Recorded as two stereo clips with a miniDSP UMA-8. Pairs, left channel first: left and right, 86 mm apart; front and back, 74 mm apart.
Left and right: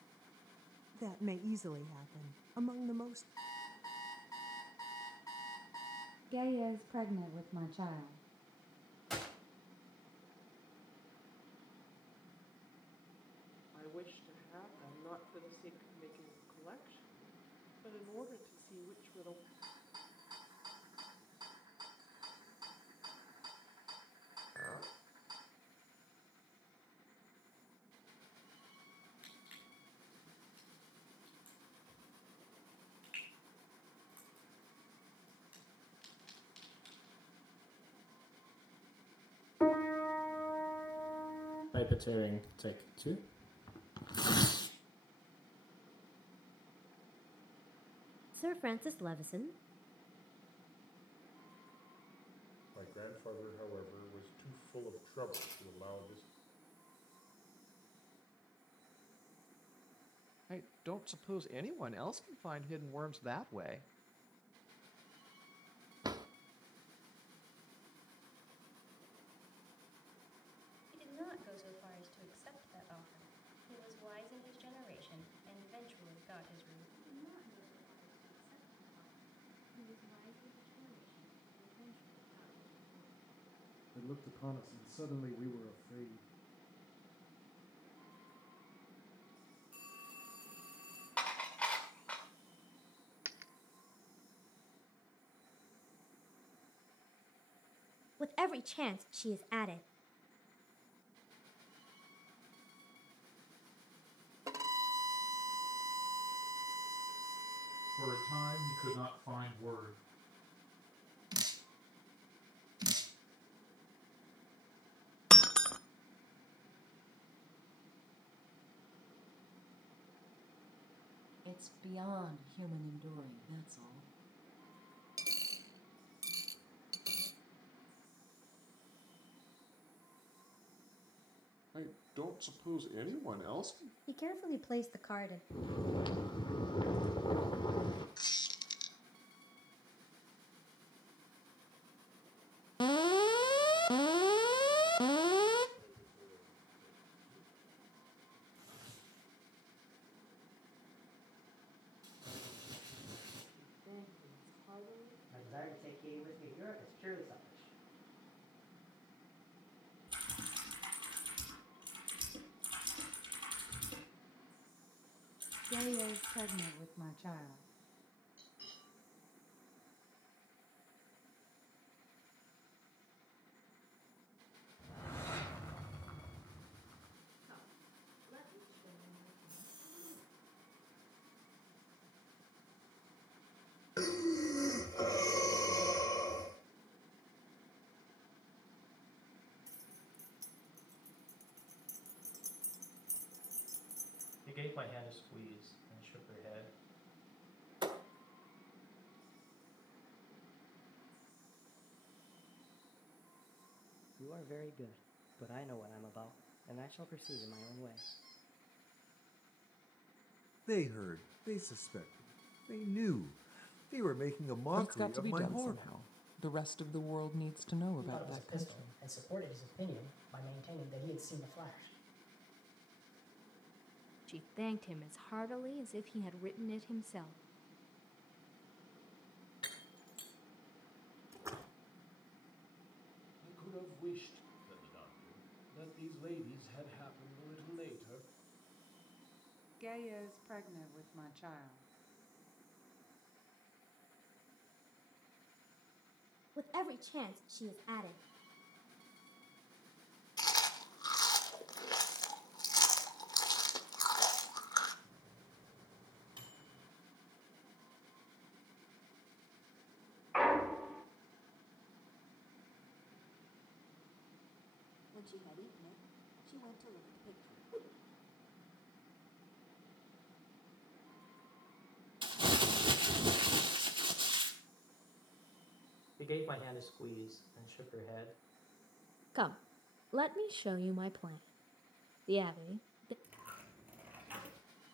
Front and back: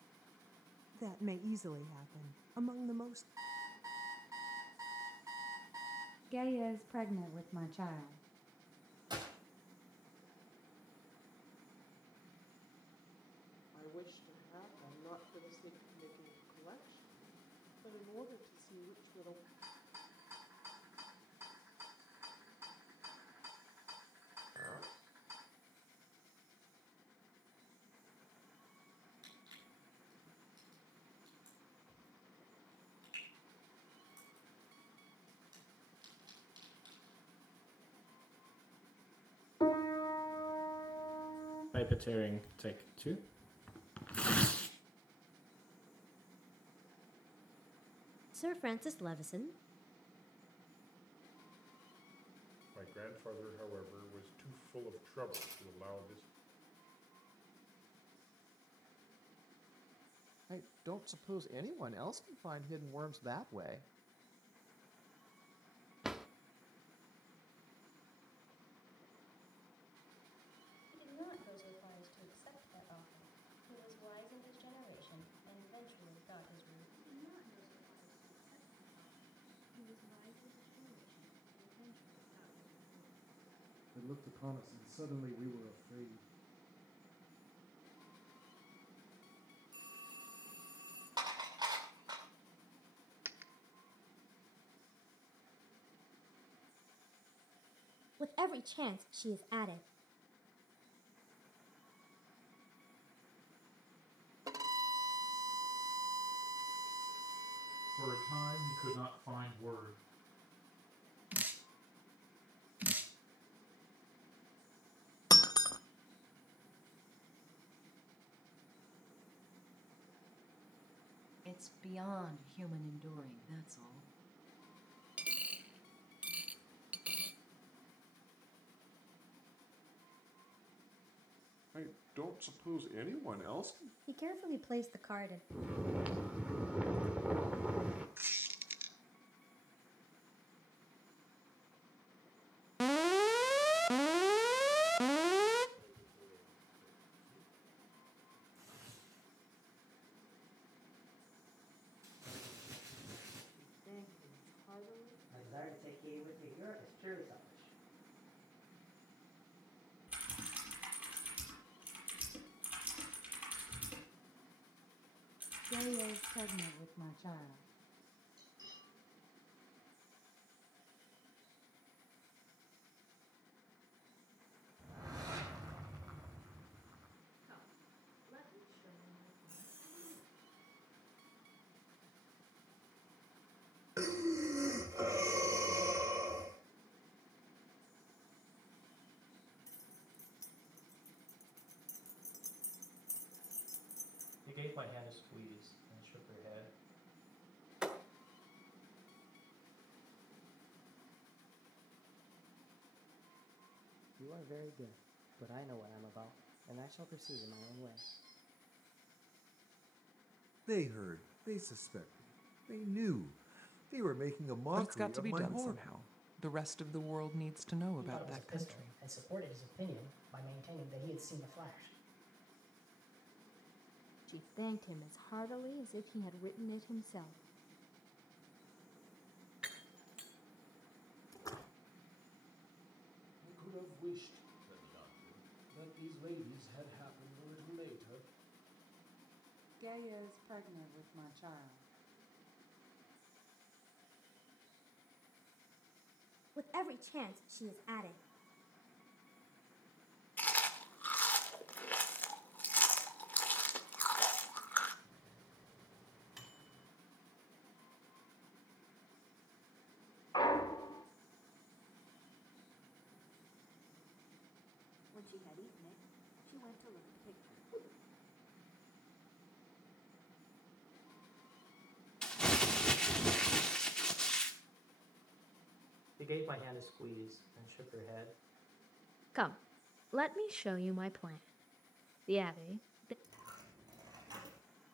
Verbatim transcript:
That may easily happen among the most... Gaia is pregnant with my child. I wish to have them, not for the sake of making a collection, but in order to see which little... Paper tearing, take two. Sir Francis Levison. My grandfather, however, was too full of trouble to allow this. I don't suppose anyone else can find hidden worms that way. He did not go so far as to accept that offer. He was wise in his generation and eventually got his root. He did not go so far as to accept that offer. He was wise in his generation and eventually got his root. They looked upon us and suddenly we were afraid. With every chance, she is at it. For a time, he could not find word. It's beyond human enduring, that's all. I don't suppose anyone else can... He carefully placed the card in. I decided to take you with me to Europe. It's purely selfish. Gaia is pregnant with my child. He gave my hand a squeeze and shook her head. You are very good, but I know what I'm about, and I shall proceed in my own way. They heard. They suspected. They knew. They were making a mockery of my horror. Somehow. The rest of the world needs to know about that country. And supported his opinion by maintaining that he had seen the flash. She thanked him as heartily as if he had written it himself. I could have wished, said the doctor, that these ladies had happened a little later. Gaia is pregnant with my child. With every chance, she is at it. When she had eaten it, she went to look at the picture. She gave my hand a squeeze and shook her head. Come, let me show you my plan. The Abbey... The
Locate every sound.
0.9 s a woman speaking: 140° right, 0.5 m
3.4 s an alarm clock: 135° left, 4.5 m
6.3 s a woman speaking: 95° right, 1.5 m
9.1 s a gunshot: 175° left, 6.5 m
13.7 s a woman speaking: 20° left, 3 m
19.4 s a rattle: 130° right, 8.5 m
24.6 s a clink: 160° left, 3 m
29.2 s crushing: 165° right, 8.5 m
36.0 s a pop: 175° left, 8 m
39.6 s a piano: 20° left, 3 m
41.7 s tearing paper: 70° left, 1.9 m
48.3 s a woman speaking: 105° right, 0.7 m
52.8 s a man speaking: 100° left, 3.5 m
55.3 s a camera shutter: 140° left, 5.5 m
60.5 s a man speaking: 170° right, 0.8 m
66.0 s a drawer: 100° right, 0.7 m
70.9 s a woman speaking: 5° right, 4.5 m
77.0 s a woman speaking: 160° right, 8.5 m
84.0 s a man speaking: 145° left, 2 m
89.7 s a phone ringing: 165° right, 9.5 m
91.2 s dishes clattering: 165° left, 2.5 m
93.2 s a dropped coin: 140° right, 0.7 m
98.2 s a woman speaking: 175° right, 0.9 m
104.5 s a violin: 140° right, 0.8 m
108.0 s a man speaking: 140° right, 9 m
111.3 s dripping: 115° right, 1.4 m
115.3 s breaking glass: 10° left, 0.6 m
121.5 s a woman speaking: 95° right, 2 m
125.2 s a dropped coin: 115° right, 0.6 m
131.7 s a man speaking: 120° right, 2 m
134.1 s a woman speaking: 135° left, 1.4 m
135.5 s snoring: 110° left, 2 m
138.2 s a squeak: 120° left, 0.7 m
142.8 s an alarm: 90° left, 0.9 m
145.8 s tearing paper: 135° right, 6.5 m
152.0 s crumpling: 135° right, 7 m
153.5 s a woman speaking: 65° right, 3 m
155.3 s a man speaking: 165° right, 8.5 m
160.1 s typing on a keyboard: 115° right, 7 m
165.7 s a woman speaking: 10° left, 1.3 m
168.4 s cutlery clinking: 160° right, 9 m
174.8 s a whoosh: 150° left, 5 m
177.4 s a woman speaking: 140° right, 10 m
179.5 s a zipper: 120° right, 4 m
184.0 s breathing: 135° left, 2.5 m
189.7 s keys jangling: 45° right, 1.1 m
194.5 s a man speaking: 165° left, 7 m
197.8 s a thud: 100° right, 1.5 m
204.2 s a man speaking: 160° left, 1.5 m
207.2 s a squeak: 175° right, 5.5 m
210.7 s a man speaking: 140° left, 1.1 m
214.7 s a woman speaking: 95° left, 0.6 m
218.0 s a man speaking: 135° left, 5.5 m
224.3 s a woman speaking: straight ahead, 0.9 m
229.6 s breaking glass: 100° left, 3.5 m
231.3 s a splash: 35° right, 3.5 m
233.4 s a man speaking: 160° left, 4.5 m
239.8 s a woman speaking: 175° right, 2 m
246.6 s a woman speaking: 130° right, 1.6 m
250.4 s chewing: 60° left, 1.1 m
255.0 s a microwave: 95° right, 5 m
260.3 s a clunk: straight ahead, 3 m
265.1 s a woman speaking: 65° left, 3 m
267.7 s a whoosh: 5° right, 2.5 m
272.2 s crumpling: 80° right, 1.8 m
276.2 s a man speaking: 135° left, 3 m
279.4 s a woman speaking: 100° right, 0.8 m
283.2 s a dropped coin: 160° right, 3 m